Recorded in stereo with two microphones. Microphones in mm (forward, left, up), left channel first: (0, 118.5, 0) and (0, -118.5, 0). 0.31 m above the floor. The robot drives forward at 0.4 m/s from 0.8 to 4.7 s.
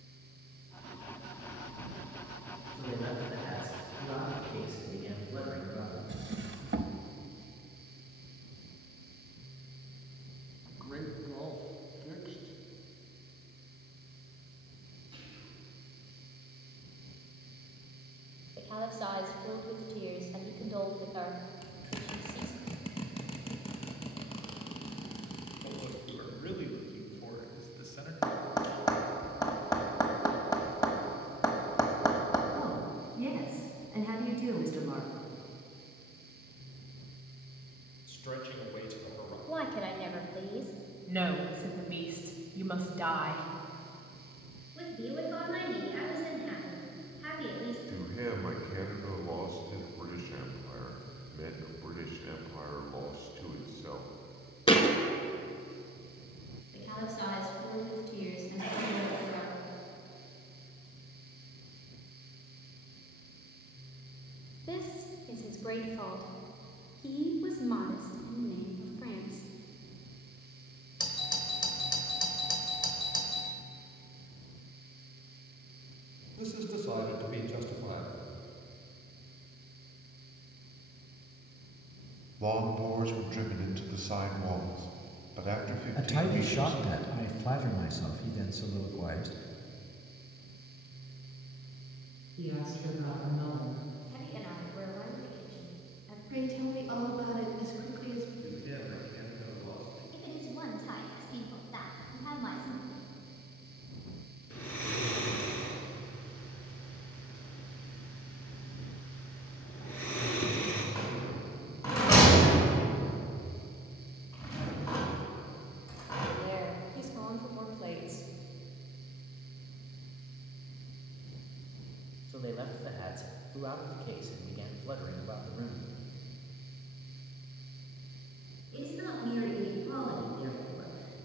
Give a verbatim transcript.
So they left at the hatch, threw out the cakes, and began fluttering about the room. Great gulf fixed. The Caliph's eyes filled with tears, and he condoled with her till she ceased. But what we're really looking for is the center. Oh, yes. And how do you do, Mister Mark? Stretching away to the horizon. Why can I never please? No, said the beast, you must die. With thee withon my knee, I was then happy, happy at least. To him, a Canada lost to the British Empire meant a British Empire lost to itself. The Caliph's eyes filled with tears, and he condoled with her. This is his great fault. He was modest in the name of France. This is decided to be justifiable. Long bores were driven into the side walls, but after fifteen A tidy meters, shot that, I flatter myself, he then soliloquized. He asked her about her mother. Hetty and I were alone in the kitchen. Pray tell me all about it as quickly as... To him, a Canada lost... If it is one type as simple that, you have my sympathy. There, he's gone for more plates. So they left the hats, flew out of the case, and began fluttering about the room. It is not merely inequality, therefore,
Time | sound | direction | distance
2.7 | a man speaking | 5° right (ahead or behind) | 4 m
6.1 | a drawer | 50° right (ahead or behind) | 0.6 m
10.7 | a man speaking | centre (ahead or behind) | 1.9 m
15.1 | whispering | 20° right (ahead or behind) | 3 m
18.6 | a woman speaking | 20° right (ahead or behind) | 1.2 m
21.6 | a zipper | 25° left (ahead or behind) | 0.8 m
25.6 | a man speaking | 45° left (ahead or behind) | 1.3 m
28.2 | tapping | 15° left (ahead or behind) | 1.2 m
32.5 | a woman speaking | 10° right (ahead or behind) | 2.5 m
38.1 | a man speaking | 40° left (ahead or behind) | 1.6 m
39.5 | a woman speaking | 5° left (ahead or behind) | 0.8 m
41.1 | a woman speaking | 10° right (ahead or behind) | 1.3 m
44.8 | a woman speaking | centre (ahead or behind) | 4.5 m
47.9 | a man speaking | 15° right (ahead or behind) | 1.2 m
54.7 | a thud | 25° left (ahead or behind) | 1.1 m
56.7 | a woman speaking | 45° left (ahead or behind) | 2.5 m
58.6 | a splash | 35° left (ahead or behind) | 4.5 m
64.7 | a woman speaking | 20° left (ahead or behind) | 0.9 m
71.0 | a doorbell | 20° left (ahead or behind) | 1.3 m
76.4 | a man speaking | 35° right (ahead or behind) | 1.7 m
82.4 | a man speaking | 35° right (ahead or behind) | 1.1 m
86.0 | a man speaking | 15° left (ahead or behind) | 1.0 m
92.4 | a woman speaking | 65° right (ahead or behind) | 3.5 m
94.1 | a woman speaking | 5° left (ahead or behind) | 1.8 m
96.3 | a woman speaking | 65° right (ahead or behind) | 2.5 m
98.4 | a man speaking | 70° right (ahead or behind) | 3 m
100.1 | a woman speaking | 20° left (ahead or behind) | 2.5 m
104.5 | snoring | 70° left (ahead or behind) | 1.9 m
111.0 | a rattle | 15° left (ahead or behind) | 3.5 m
116.4 | a woman speaking | 25° right (ahead or behind) | 1.0 m
122.3 | a man speaking | 20° right (ahead or behind) | 0.9 m
128.7 | a woman speaking | 75° right (ahead or behind) | 4 m